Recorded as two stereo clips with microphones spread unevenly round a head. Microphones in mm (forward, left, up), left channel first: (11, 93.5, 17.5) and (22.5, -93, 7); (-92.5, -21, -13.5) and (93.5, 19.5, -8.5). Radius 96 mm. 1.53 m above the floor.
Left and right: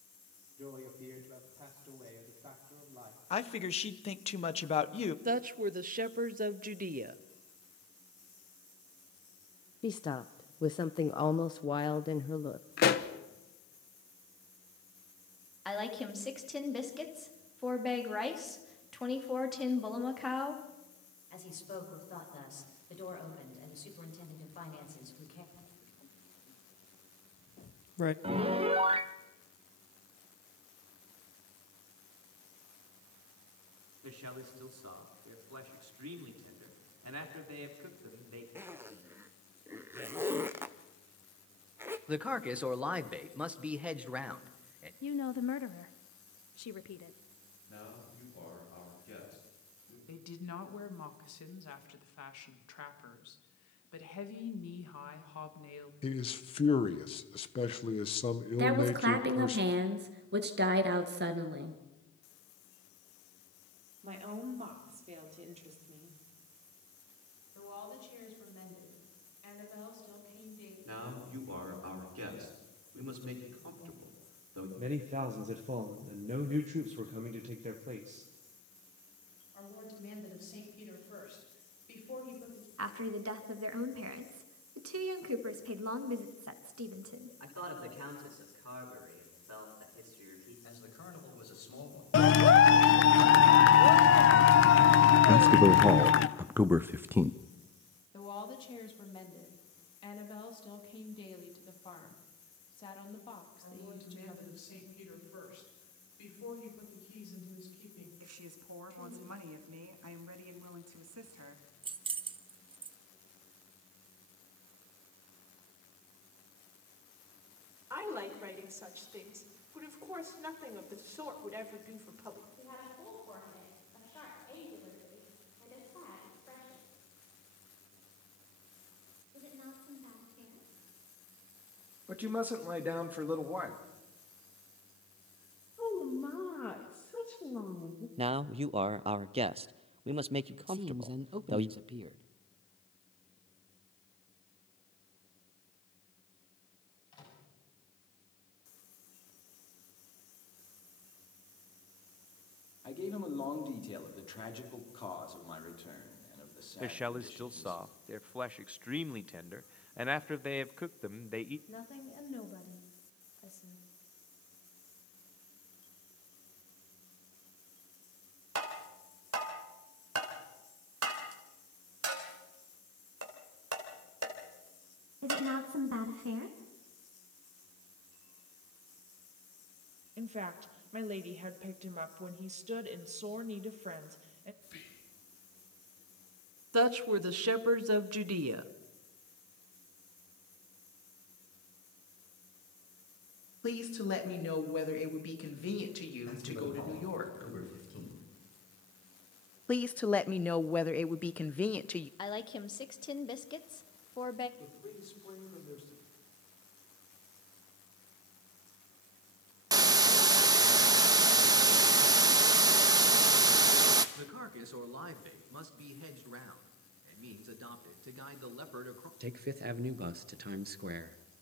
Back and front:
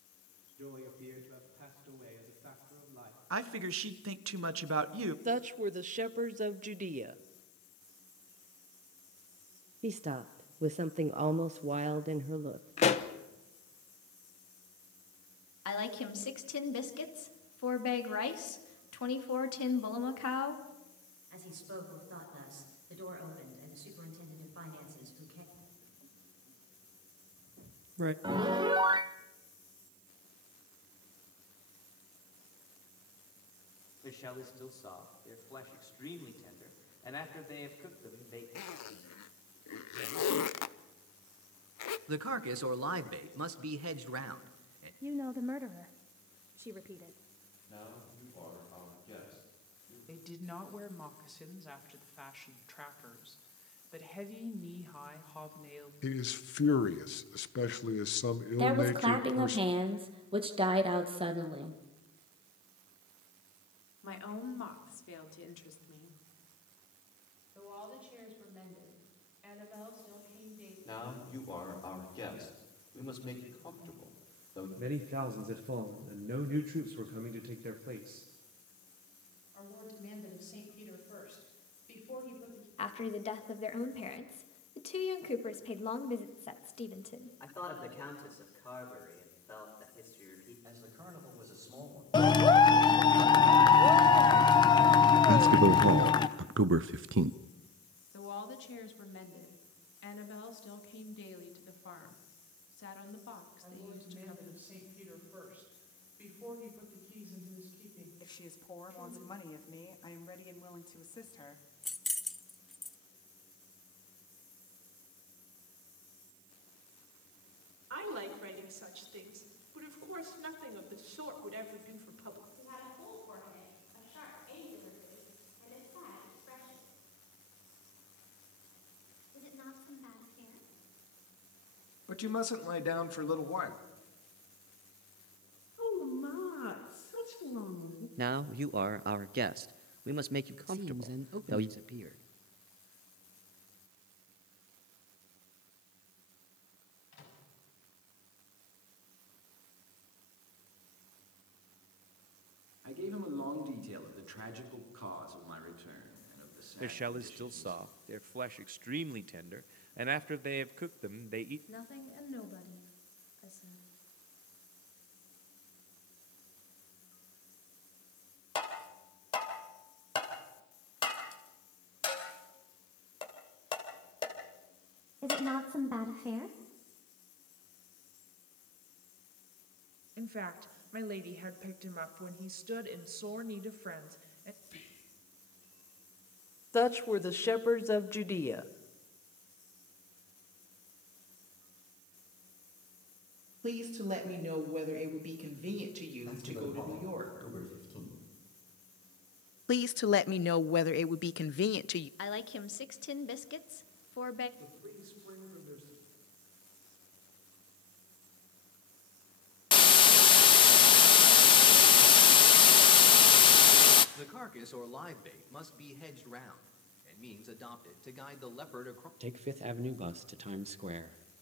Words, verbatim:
Joey appeared to have passed away as a factor of life. I figured she'd think too much about you. Such were the shepherds of Judea. She stopped, with something almost wild in her look. I like him six tin biscuits, four bag rice, twenty-four tin bullamacow. As he spoke or thought thus, the door opened and the superintendent of finances, Fouquet. Right. The shell is still soft, their flesh extremely tender, and after they have cooked them, they eat. The carcass or live bait must be hedged round. You know the murderer, she repeated. Now you are our guest. They did not wear moccasins after the fashion of trappers, but heavy, knee-high, hobnailed. He is furious, especially as some ill-natured There was clapping person. of hands, which died out suddenly. My own mocks failed to interest me. Though all the chairs were mended, Annabelle still came daily. Now you are our guest. We must make it comfortable. Though many thousands had fallen, and no new troops were coming to take their place. Our war demanded of Saint Peter first, before he put the... After the death of their own parents, the two young Coopers paid long visits at Steventon. I thought of the Countess of Carberry and felt that history repeat as the carnival was a small one. Baskerville Hall, October fifteenth. Though all the chairs were mended, Annabelle still came daily to the farm, sat on the box that used to have of Saint Peter first, before he put the keys into his keeping. If she is poor and wants money of me, I am ready and willing to assist her. I like writing such things, but of course nothing of the sort would ever do for public. He had a full forehead, a sharp, angular face, and a sad expression. Was it not some bad appearance? But you mustn't lie down for a little while. Oh, Ma, such long. Now you are our guest. We must make you comfortable. Seems an opening appeared. I gave him a long detail of the tragical cause of my return and of the sad The shell is still soft, their flesh extremely tender, and after they have cooked them, they eat nothing and nobody, I said. Is it not some bad affair? In fact, my lady had picked him up when he stood in sore need of friends. And such were the shepherds of Judea. Please to let me know whether it would be convenient to you That's to go to New York. October fifteenth. Please to let me know whether it would be convenient to you. I like him six tin biscuits, four bag... The three spring from their... The carcass or live bait must be hedged round, and means adopted to guide the leopard across. Take Fifth Avenue bus to Times Square.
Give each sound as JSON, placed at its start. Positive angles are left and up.
{"t": 0.6, "sound": "a man speaking", "azimuth_deg": -20, "distance_m": 3.5}
{"t": 3.3, "sound": "a man speaking", "azimuth_deg": 35, "distance_m": 1.1}
{"t": 5.2, "sound": "a woman speaking", "azimuth_deg": -40, "distance_m": 0.8}
{"t": 9.8, "sound": "a woman speaking", "azimuth_deg": 40, "distance_m": 0.5}
{"t": 12.8, "sound": "a pop", "azimuth_deg": 135, "distance_m": 1.0}
{"t": 15.7, "sound": "a woman speaking", "azimuth_deg": -175, "distance_m": 3.0}
{"t": 21.3, "sound": "a woman speaking", "azimuth_deg": 45, "distance_m": 7.0}
{"t": 25.5, "sound": "writing", "azimuth_deg": 50, "distance_m": 0.7}
{"t": 28.2, "sound": "a piano", "azimuth_deg": -40, "distance_m": 0.7}
{"t": 34.0, "sound": "a man speaking", "azimuth_deg": -95, "distance_m": 4.0}
{"t": 38.5, "sound": "a zipper", "azimuth_deg": -165, "distance_m": 0.7}
{"t": 42.1, "sound": "a man speaking", "azimuth_deg": -5, "distance_m": 1.5}
{"t": 45.0, "sound": "a woman speaking", "azimuth_deg": 90, "distance_m": 0.7}
{"t": 47.7, "sound": "a man speaking", "azimuth_deg": 125, "distance_m": 9.5}
{"t": 50.1, "sound": "a woman speaking", "azimuth_deg": 100, "distance_m": 2.5}
{"t": 56.0, "sound": "a man speaking", "azimuth_deg": 155, "distance_m": 1.1}
{"t": 58.6, "sound": "a woman speaking", "azimuth_deg": -50, "distance_m": 1.6}
{"t": 64.0, "sound": "a woman speaking", "azimuth_deg": -145, "distance_m": 3.0}
{"t": 67.5, "sound": "a woman speaking", "azimuth_deg": 95, "distance_m": 8.0}
{"t": 70.8, "sound": "a man speaking", "azimuth_deg": -100, "distance_m": 6.0}
{"t": 74.8, "sound": "a man speaking", "azimuth_deg": -35, "distance_m": 1.4}
{"t": 79.5, "sound": "a woman speaking", "azimuth_deg": 140, "distance_m": 8.5}
{"t": 82.8, "sound": "a woman speaking", "azimuth_deg": -105, "distance_m": 2.0}
{"t": 87.4, "sound": "a man speaking", "azimuth_deg": -95, "distance_m": 6.0}
{"t": 90.6, "sound": "a man speaking", "azimuth_deg": 85, "distance_m": 7.0}
{"t": 92.1, "sound": "a clap", "azimuth_deg": 125, "distance_m": 0.9}
{"t": 95.3, "sound": "a man speaking", "azimuth_deg": -10, "distance_m": 0.6}
{"t": 98.1, "sound": "a woman speaking", "azimuth_deg": 160, "distance_m": 3.0}
{"t": 103.6, "sound": "a woman speaking", "azimuth_deg": 95, "distance_m": 7.5}
{"t": 108.2, "sound": "a woman speaking", "azimuth_deg": -100, "distance_m": 2.5}
{"t": 111.8, "sound": "keys jangling", "azimuth_deg": -75, "distance_m": 0.7}
{"t": 117.9, "sound": "a woman speaking", "azimuth_deg": -10, "distance_m": 4.5}
{"t": 122.6, "sound": "a woman speaking", "azimuth_deg": 170, "distance_m": 8.5}
{"t": 129.3, "sound": "a woman speaking", "azimuth_deg": -145, "distance_m": 6.5}
{"t": 132.1, "sound": "a man speaking", "azimuth_deg": -170, "distance_m": 2.0}
{"t": 135.8, "sound": "a woman speaking", "azimuth_deg": 175, "distance_m": 2.0}
{"t": 138.2, "sound": "a man speaking", "azimuth_deg": -30, "distance_m": 0.6}
{"t": 140.7, "sound": "a man speaking", "azimuth_deg": -30, "distance_m": 0.6}
{"t": 147.1, "sound": "a microwave", "azimuth_deg": 160, "distance_m": 7.5}
{"t": 152.8, "sound": "a man speaking", "azimuth_deg": 30, "distance_m": 4.0}
{"t": 156.8, "sound": "a man speaking", "azimuth_deg": 0, "distance_m": 0.5}
{"t": 161.7, "sound": "a woman speaking", "azimuth_deg": 150, "distance_m": 2.5}
{"t": 168.6, "sound": "tapping", "azimuth_deg": -105, "distance_m": 3.0}
{"t": 175.2, "sound": "a woman speaking", "azimuth_deg": -70, "distance_m": 1.7}
{"t": 180.2, "sound": "a woman speaking", "azimuth_deg": -30, "distance_m": 1.7}
{"t": 184.6, "sound": "whispering", "azimuth_deg": 135, "distance_m": 2.0}
{"t": 186.7, "sound": "a woman speaking", "azimuth_deg": -90, "distance_m": 1.0}
{"t": 193.6, "sound": "a woman speaking", "azimuth_deg": 70, "distance_m": 3.0}
{"t": 196.2, "sound": "a man speaking", "azimuth_deg": 125, "distance_m": 7.5}
{"t": 199.7, "sound": "a woman speaking", "azimuth_deg": 175, "distance_m": 0.5}
{"t": 202.2, "sound": "a woman speaking", "azimuth_deg": 160, "distance_m": 1.1}
{"t": 204.6, "sound": "a man speaking", "azimuth_deg": 35, "distance_m": 6.0}
{"t": 209.7, "sound": "a hiss", "azimuth_deg": -140, "distance_m": 0.8}
{"t": 214.2, "sound": "a man speaking", "azimuth_deg": -80, "distance_m": 2.0}
{"t": 219.2, "sound": "a man speaking", "azimuth_deg": -45, "distance_m": 1.0}